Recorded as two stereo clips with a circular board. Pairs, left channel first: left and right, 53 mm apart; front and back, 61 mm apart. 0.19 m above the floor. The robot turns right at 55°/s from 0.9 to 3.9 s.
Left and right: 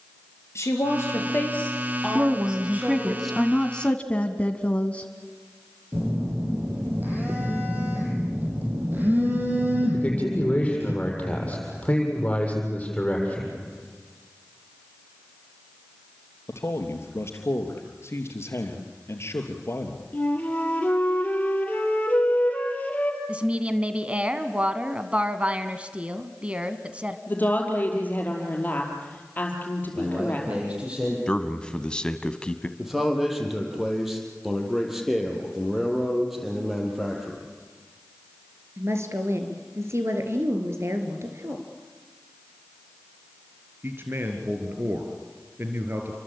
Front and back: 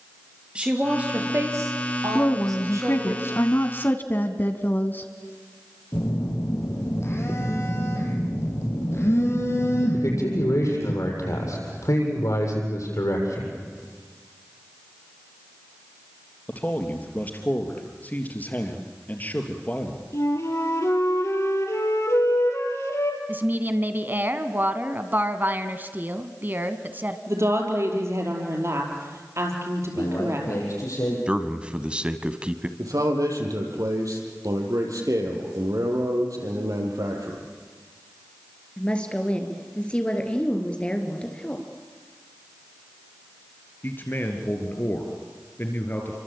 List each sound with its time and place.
0.6 s a woman speaking: 110° left, 4.5 m; by 3.1 s 125° right, 4.5 m
2.1 s a woman speaking: 60° right, 1.4 m; by 5.1 s 35° left, 1.4 m
5.9 s a phone buzzing: 40° right, 4 m
9.9 s a man speaking: 25° left, 7 m
16.5 s a man speaking: 60° left, 3.5 m
20.1 s a flute: 30° left, 3.5 m
23.3 s a woman speaking: 145° right, 1.6 m
27.3 s a woman speaking: 145° left, 5 m
29.9 s a man speaking: 25° right, 7.5 m
31.3 s a man speaking: 135° left, 1.3 m
32.8 s a man speaking: 175° right, 5.5 m
38.8 s a woman speaking: 70° right, 3 m
43.8 s a man speaking: 50° right, 3 m